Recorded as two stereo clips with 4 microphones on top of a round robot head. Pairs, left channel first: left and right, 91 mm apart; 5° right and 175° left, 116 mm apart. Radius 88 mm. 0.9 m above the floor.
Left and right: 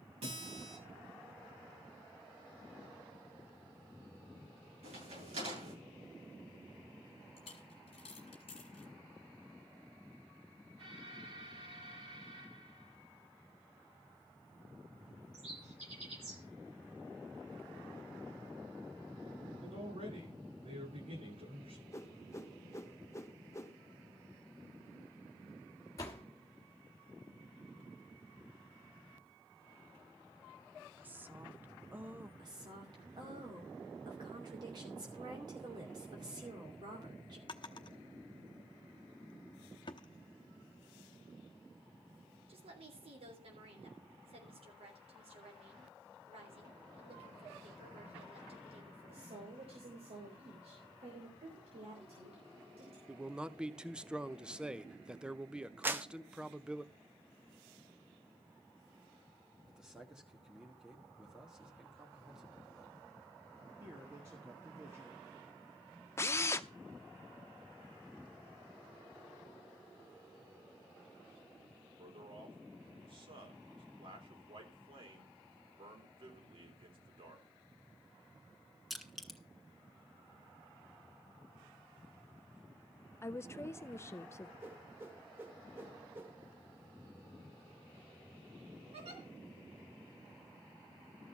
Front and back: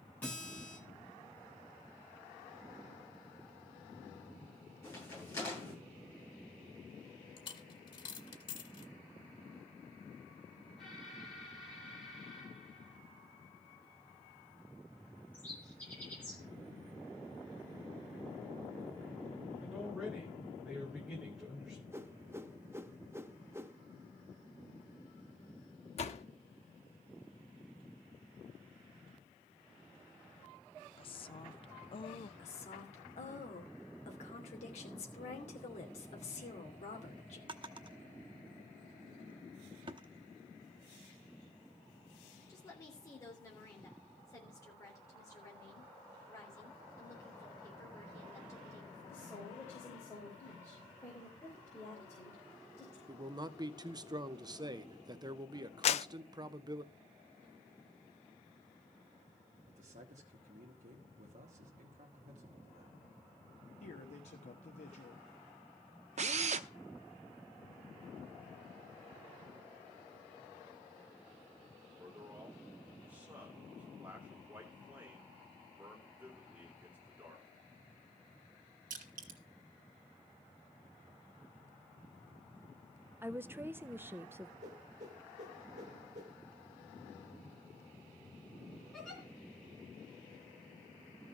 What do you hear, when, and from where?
0.2 s a guitar: 80° right, 8.5 m
4.8 s a crack: 75° right, 9 m
7.4 s a dropped coin: 40° left, 1.5 m
10.8 s an alarm: 90° right, 6 m
15.3 s a bird: 80° right, 4.5 m
19.6 s a man speaking: 95° right, 9.5 m
21.9 s a whoosh: 120° left, 1.1 m
26.0 s a door slam: 25° left, 1.3 m
31.0 s a woman speaking: 25° right, 0.7 m
32.4 s a woman speaking: 40° right, 3 m
37.5 s a drawer: 125° left, 1.0 m
42.5 s a woman speaking: 70° right, 3 m
49.1 s a woman speaking: 75° right, 3.5 m
53.1 s a man speaking: 165° right, 0.9 m
55.8 s a clap: 20° right, 0.6 m
59.7 s a man speaking: 170° right, 1.4 m
63.8 s a man speaking: 25° right, 1.3 m
66.2 s a drill: 150° left, 0.7 m
72.0 s a man speaking: 110° right, 3.5 m
78.9 s crushing: straight behind, 1.7 m
83.2 s a woman speaking: 120° left, 0.5 m
84.6 s a whoosh: 150° right, 2.5 m
88.9 s a giggle: 90° right, 3.5 m